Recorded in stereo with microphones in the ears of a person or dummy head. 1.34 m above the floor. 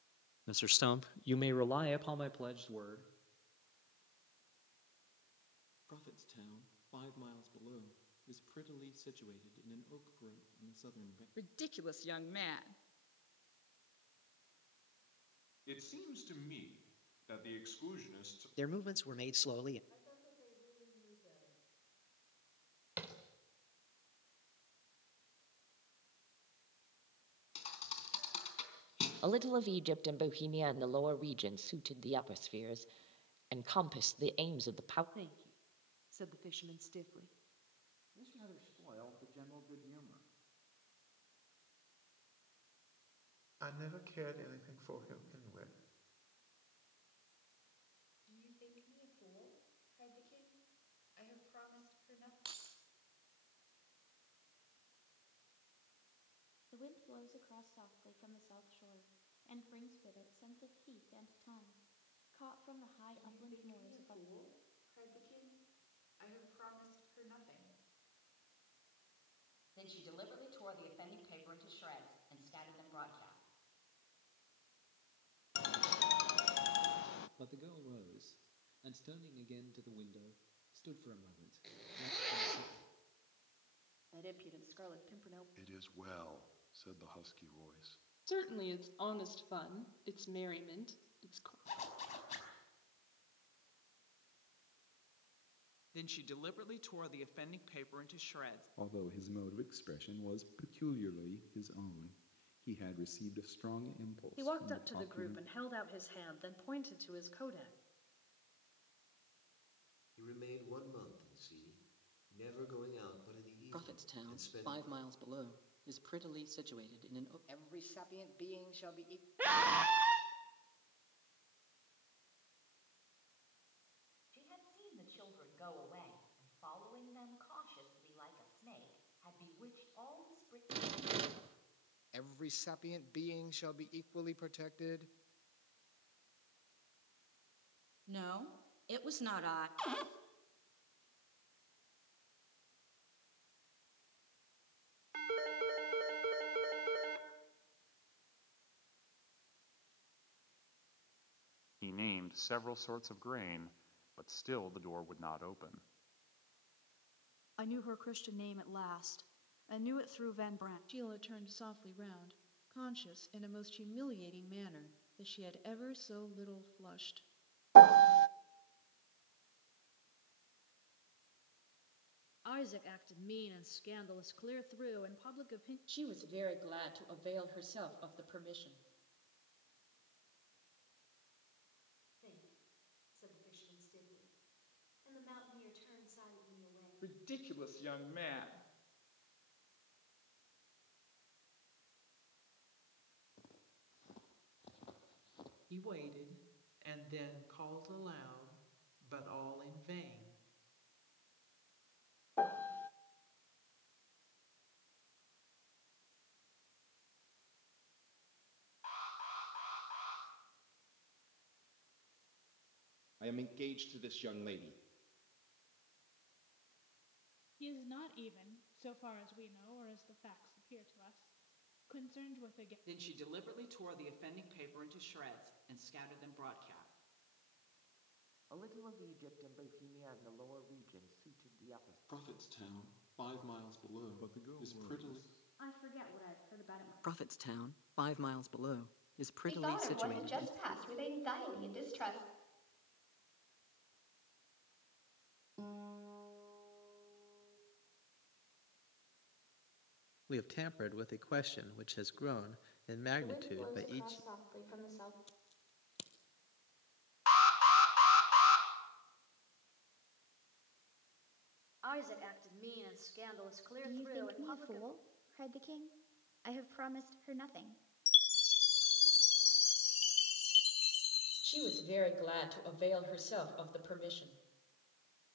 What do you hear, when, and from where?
0.5 s a man speaking: 75° left (ahead or behind), 0.6 m; by 3.1 s 10° right (ahead or behind), 1.9 m
5.9 s a man speaking: 40° left (ahead or behind), 2.0 m
11.4 s a woman speaking: 65° left (ahead or behind), 1.1 m
15.7 s a man speaking: 55° left (ahead or behind), 3.5 m
18.6 s a man speaking: 35° left (ahead or behind), 0.8 m
19.9 s a woman speaking: 20° left (ahead or behind), 6.5 m
23.0 s tapping: 10° right (ahead or behind), 3.5 m
27.6 s a thud: 35° left (ahead or behind), 3.5 m
29.2 s a woman speaking: 30° right (ahead or behind), 0.9 m
35.1 s a woman speaking: 50° right (ahead or behind), 1.5 m
38.1 s a man speaking: 25° right (ahead or behind), 3.5 m
43.6 s a man speaking: 15° right (ahead or behind), 4 m
48.3 s a woman speaking: 50° left (ahead or behind), 7.5 m
52.5 s keys jangling: 30° right (ahead or behind), 2.5 m
56.7 s a woman speaking: 40° left (ahead or behind), 3 m
63.2 s a woman speaking: 70° left (ahead or behind), 5.5 m
69.8 s a woman speaking: 25° left (ahead or behind), 7 m
75.5 s a ringtone: 65° left (ahead or behind), 0.7 m
77.4 s a man speaking: 45° right (ahead or behind), 1.4 m
81.6 s a zipper: centre (ahead or behind), 8 m
84.1 s a woman speaking: 10° right (ahead or behind), 3 m
85.6 s a man speaking: centre (ahead or behind), 2.0 m
88.3 s a woman speaking: 30° left (ahead or behind), 2.5 m
91.7 s a zipper: 40° left (ahead or behind), 5.5 m
95.9 s a woman speaking: 75° left (ahead or behind), 1.3 m
98.8 s a man speaking: 55° left (ahead or behind), 1.3 m
104.4 s a woman speaking: 10° left (ahead or behind), 3.5 m
110.2 s a man speaking: 85° left, 4.5 m
113.7 s a man speaking: 25° right (ahead or behind), 2 m
117.5 s a man speaking: 5° left (ahead or behind), 3.5 m
119.4 s a scream: 10° right (ahead or behind), 2 m
124.3 s a woman speaking: 15° left (ahead or behind), 7 m
130.7 s a rattle: 30° right (ahead or behind), 1.2 m
132.1 s a man speaking: 65° left (ahead or behind), 0.8 m
138.1 s a woman speaking: 75° right (ahead or behind), 2.5 m
139.8 s a cupboard door: 5° left (ahead or behind), 1.9 m
145.1 s a phone ringing: 45° right (ahead or behind), 3 m
151.8 s a man speaking: 20° left (ahead or behind), 0.8 m
157.6 s a woman speaking: 80° left, 1.3 m
160.9 s a woman speaking: centre (ahead or behind), 2 m
167.8 s a piano: 65° right (ahead or behind), 0.5 m
172.4 s a woman speaking: 45° left (ahead or behind), 0.8 m
175.9 s a woman speaking: 30° right (ahead or behind), 3 m
182.2 s a woman speaking: 55° left (ahead or behind), 7 m
187.0 s a woman speaking: 50° left (ahead or behind), 3 m
193.4 s footsteps: 45° left (ahead or behind), 3.5 m; by 195.6 s 25° left (ahead or behind), 2.5 m
195.7 s a woman speaking: 65° right (ahead or behind), 4 m
202.4 s a piano: 10° left (ahead or behind), 0.9 m
208.8 s an alarm: 40° left (ahead or behind), 9 m
213.2 s a man speaking: 40° right (ahead or behind), 1.9 m
217.6 s a woman speaking: 35° left (ahead or behind), 1.4 m
222.9 s a woman speaking: 60° right (ahead or behind), 3 m
228.5 s a woman speaking: 20° right (ahead or behind), 1.9 m
232.1 s a man speaking: 30° left (ahead or behind), 2.5 m
234.2 s a man speaking: 70° left (ahead or behind), 1.4 m
235.6 s a woman speaking: 65° left (ahead or behind), 3.5 m
237.0 s a man speaking: 65° left (ahead or behind), 0.6 m
239.5 s a woman speaking: 5° left (ahead or behind), 8.5 m
245.6 s a guitar: 15° right (ahead or behind), 2 m
250.3 s a man speaking: 45° left (ahead or behind), 0.6 m
253.2 s a woman speaking: 20° left (ahead or behind), 5.5 m
255.3 s scissors: 30° left (ahead or behind), 1.1 m
257.3 s an alarm: 75° left (ahead or behind), 4 m
261.8 s a woman speaking: 15° right (ahead or behind), 3.5 m
263.8 s a woman speaking: 15° right (ahead or behind), 1.7 m
268.1 s a chime: 35° left (ahead or behind), 3 m
271.4 s a woman speaking: 35° left (ahead or behind), 4.5 m